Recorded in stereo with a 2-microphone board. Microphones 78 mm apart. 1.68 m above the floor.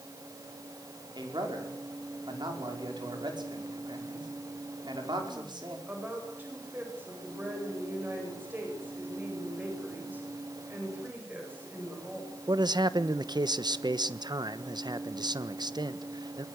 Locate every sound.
1.1 s a man speaking: 65° right (ahead or behind), 5.5 m
5.9 s a woman speaking: 25° right (ahead or behind), 8.5 m
12.5 s a man speaking: 60° right (ahead or behind), 1.1 m